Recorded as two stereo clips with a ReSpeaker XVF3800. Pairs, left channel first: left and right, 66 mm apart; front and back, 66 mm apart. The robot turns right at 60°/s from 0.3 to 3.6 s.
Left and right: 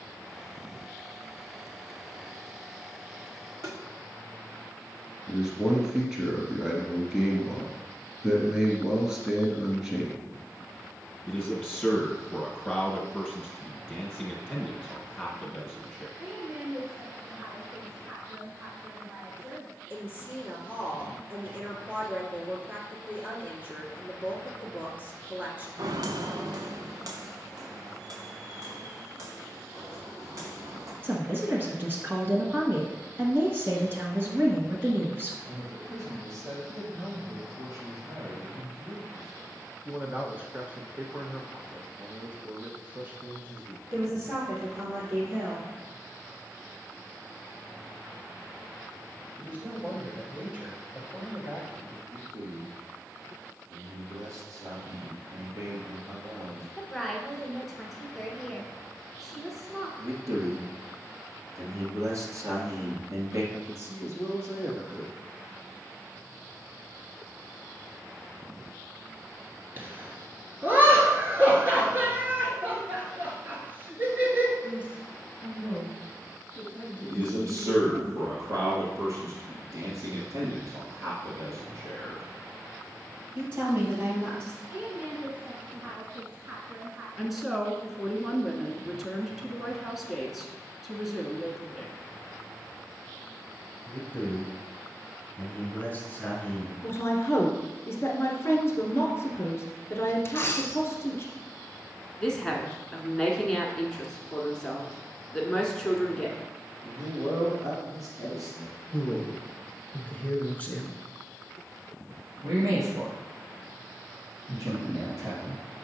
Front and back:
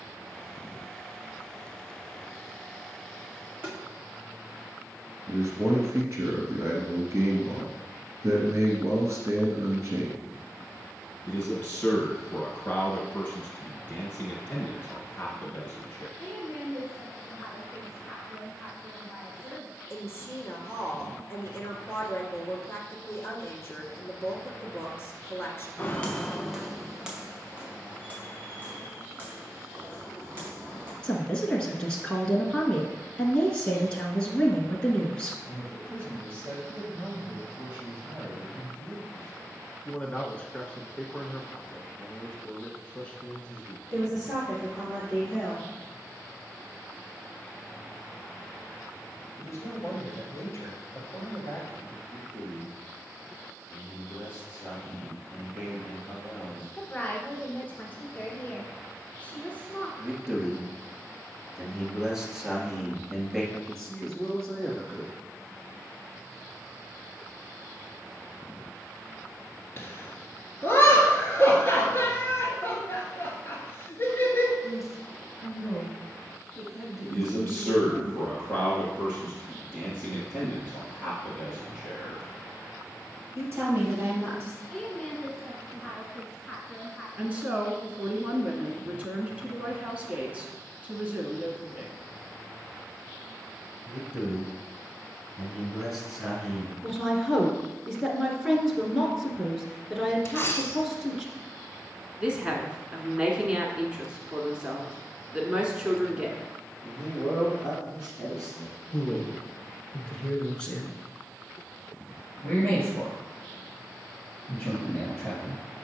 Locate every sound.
3.6 s tapping: 125° right, 1.5 m
5.3 s a man speaking: 165° right, 1.6 m
11.3 s a man speaking: 20° left, 1.4 m
16.2 s a woman speaking: 125° right, 2 m
19.9 s a woman speaking: 40° right, 1.5 m
25.8 s footsteps: 65° right, 0.8 m; by 30.9 s 125° right, 4 m
31.0 s a woman speaking: 65° right, 1.4 m
35.5 s a man speaking: 125° right, 3.5 m
39.9 s a man speaking: 60° right, 1.2 m
43.9 s a woman speaking: 120° right, 2 m
49.4 s a man speaking: 35° right, 1.8 m
52.0 s a man speaking: 110° right, 2.5 m
56.8 s a woman speaking: 5° left, 1.4 m
60.0 s a man speaking: 100° right, 2 m
63.5 s a man speaking: 85° right, 1.8 m
69.8 s laughter: 45° right, 1.9 m
74.6 s a woman speaking: 95° left, 1.4 m
77.1 s a man speaking: 95° right, 2 m
83.3 s a woman speaking: 130° right, 2.5 m
84.7 s a woman speaking: 75° right, 1.4 m
87.2 s a woman speaking: 175° right, 1.1 m
93.9 s a man speaking: 100° left, 1.8 m
96.8 s a woman speaking: 95° left, 1.4 m
100.2 s a dropped coin: 40° left, 0.8 m
102.2 s a woman speaking: 145° left, 1.2 m
106.8 s a man speaking: 100° right, 3 m
108.9 s a man speaking: 55° left, 1.1 m
112.4 s a man speaking: 80° right, 2.5 m